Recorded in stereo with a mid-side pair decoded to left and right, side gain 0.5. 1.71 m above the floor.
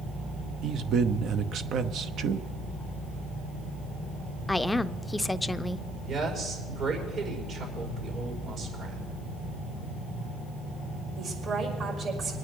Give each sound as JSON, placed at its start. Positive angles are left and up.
{"t": 0.6, "sound": "a man speaking", "azimuth_deg": -65, "distance_m": 0.9}
{"t": 4.5, "sound": "a woman speaking", "azimuth_deg": 15, "distance_m": 0.5}
{"t": 6.0, "sound": "a woman speaking", "azimuth_deg": -60, "distance_m": 5.5}
{"t": 11.2, "sound": "a woman speaking", "azimuth_deg": -55, "distance_m": 5.5}